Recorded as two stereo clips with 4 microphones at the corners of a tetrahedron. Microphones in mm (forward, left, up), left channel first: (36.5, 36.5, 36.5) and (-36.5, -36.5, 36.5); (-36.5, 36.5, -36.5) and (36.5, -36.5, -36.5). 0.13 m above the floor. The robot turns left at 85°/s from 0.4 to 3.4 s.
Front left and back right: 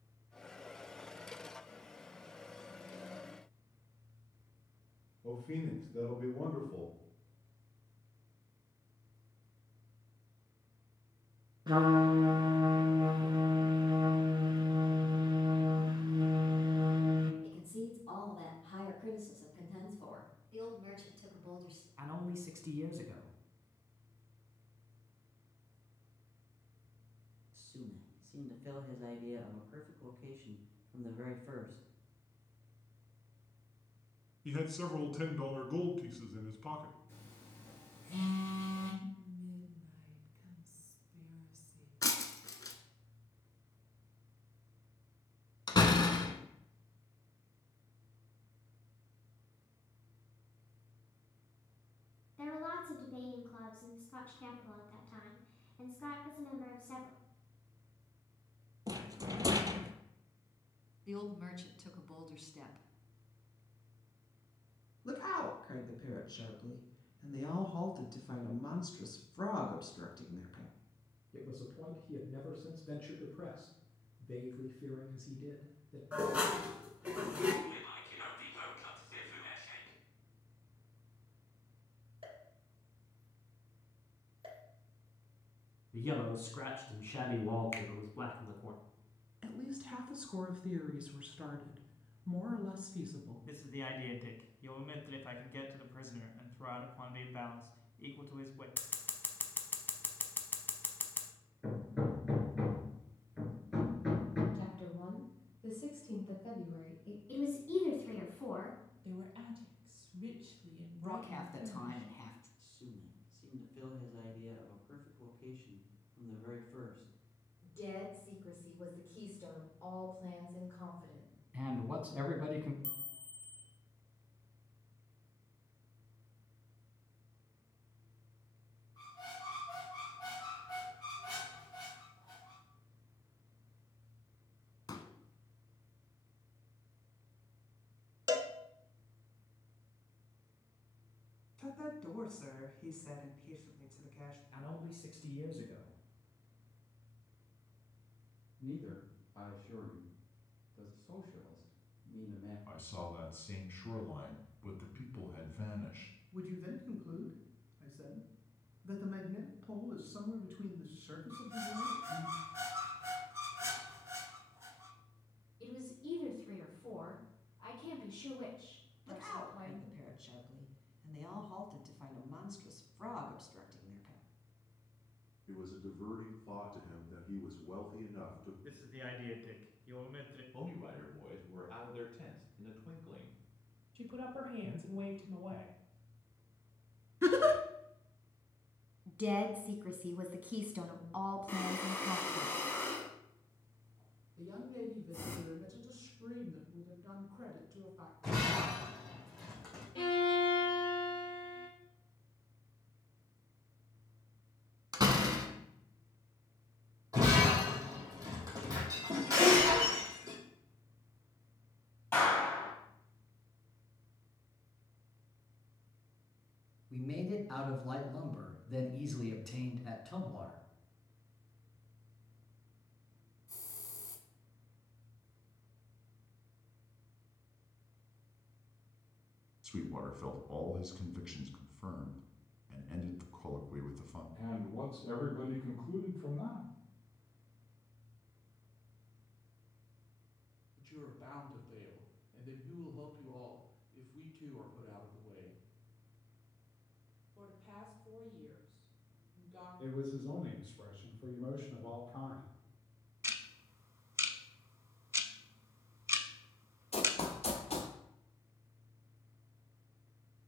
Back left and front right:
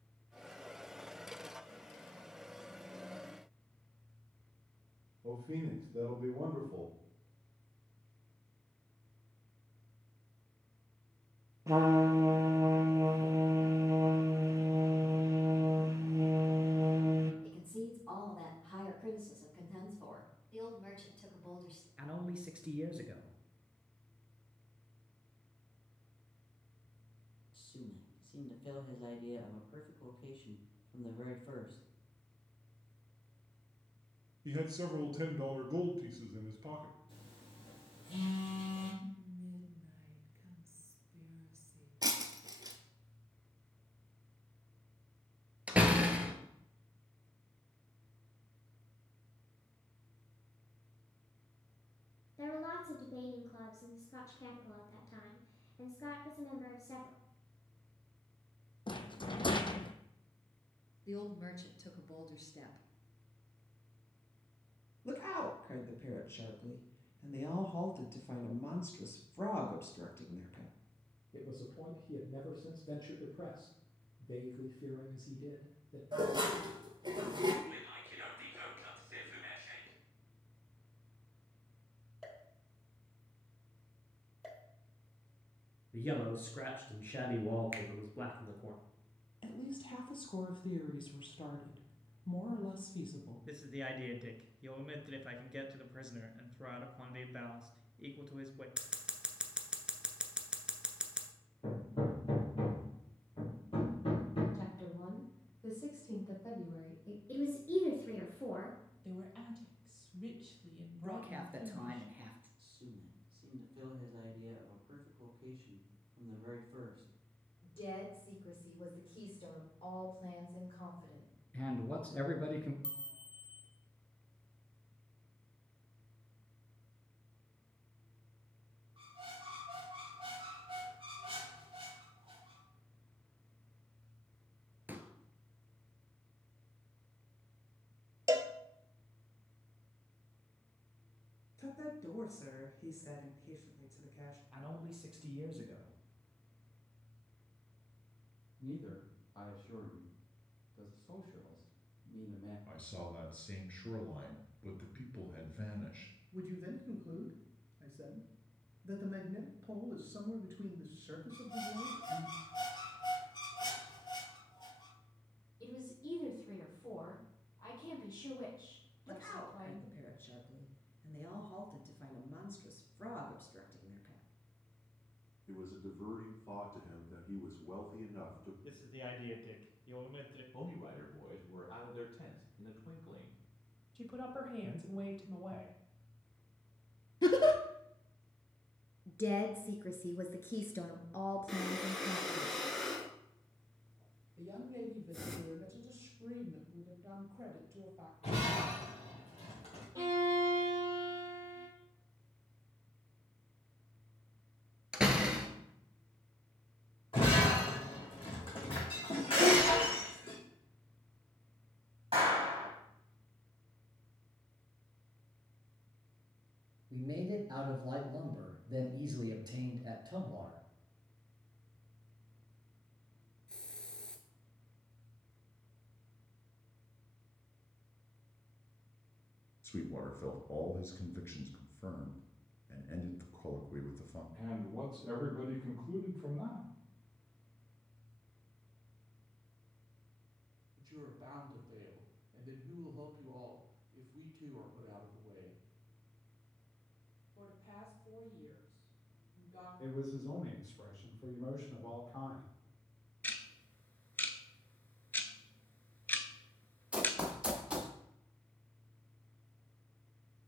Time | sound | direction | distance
5.2 | a man speaking | 5° right | 3 m
11.7 | a trumpet | 100° right | 0.7 m
17.4 | a woman speaking | 60° left | 4.5 m
20.5 | a woman speaking | 150° right | 4 m
22.0 | a man speaking | 110° right | 1.3 m
27.5 | a man speaking | 160° left | 2.5 m
34.5 | a man speaking | 45° right | 1.4 m
37.1 | a phone buzzing | 110° left | 3 m
39.0 | whispering | 90° right | 1.6 m
42.0 | breaking glass | 5° right | 0.9 m
45.7 | a door slam | 30° left | 1.0 m
52.4 | a woman speaking | 110° left | 1.3 m
58.9 | a rattle | 175° left | 0.7 m
61.1 | a woman speaking | 140° left | 1.3 m
65.0 | a woman speaking | 75° left | 1.7 m
71.3 | a man speaking | 115° left | 1.9 m
76.1 | dishes clattering | 60° right | 1.4 m
77.6 | whispering | 5° left | 1.2 m
82.2 | a pop | 140° right | 3 m
85.9 | a man speaking | 85° left | 1.8 m
87.7 | a finger snap | straight ahead | 1.1 m
89.4 | a woman speaking | 150° left | 1.7 m
93.5 | a man speaking | 30° left | 1.1 m
98.8 | scissors | 20° left | 0.9 m
101.6 | hammering | 135° left | 3 m
104.5 | a woman speaking | 75° left | 4 m
107.3 | a woman speaking | 90° left | 1.2 m
109.0 | a woman speaking | 145° right | 3 m
111.0 | a man speaking | 15° left | 1.4 m
112.6 | a man speaking | 15° right | 3.5 m
117.6 | a woman speaking | 110° left | 4 m
121.5 | a man speaking | straight behind | 1.1 m
122.8 | a chime | 100° left | 1.3 m
129.0 | a squeak | 10° right | 2.5 m
134.9 | a pop | 20° left | 0.8 m
138.3 | a cowbell | 90° right | 0.7 m
141.6 | a woman speaking | 120° left | 1.6 m
144.5 | a man speaking | 40° left | 3 m
148.6 | a man speaking | 95° left | 4 m
152.7 | a man speaking | 80° left | 1.6 m
156.3 | a man speaking | 85° right | 1.7 m
161.3 | a squeak | 170° left | 0.9 m
165.6 | a woman speaking | 85° left | 3.5 m
169.1 | a woman speaking | 150° left | 1.6 m
175.5 | a man speaking | 75° left | 4 m
178.6 | a man speaking | 155° left | 1.9 m
180.5 | a man speaking | 125° left | 4 m
183.9 | a woman speaking | 135° right | 2.5 m
187.2 | a giggle | 165° left | 0.8 m
189.1 | a woman speaking | 170° left | 1.2 m
191.5 | breathing | 55° left | 1.1 m
194.4 | a woman speaking | 95° right | 2.5 m
198.2 | breaking glass | 130° left | 3.5 m
199.9 | a violin | 15° left | 2.0 m
204.9 | a door slam | 120° right | 1.2 m
207.1 | breaking glass | 170° left | 3 m
209.4 | a sneeze | 20° right | 3.5 m
212.1 | a clap | 20° right | 3.5 m
216.9 | a man speaking | 40° right | 2 m
223.5 | a hiss | 60° left | 0.9 m
229.6 | a man speaking | 145° left | 1.2 m
234.3 | a man speaking | 45° left | 4 m
240.8 | a woman speaking | straight ahead | 3.5 m
247.4 | a woman speaking | 140° left | 4 m
249.8 | a man speaking | 80° left | 4.5 m
253.2 | ticking | 170° right | 0.6 m
256.9 | running footsteps | 35° left | 1.9 m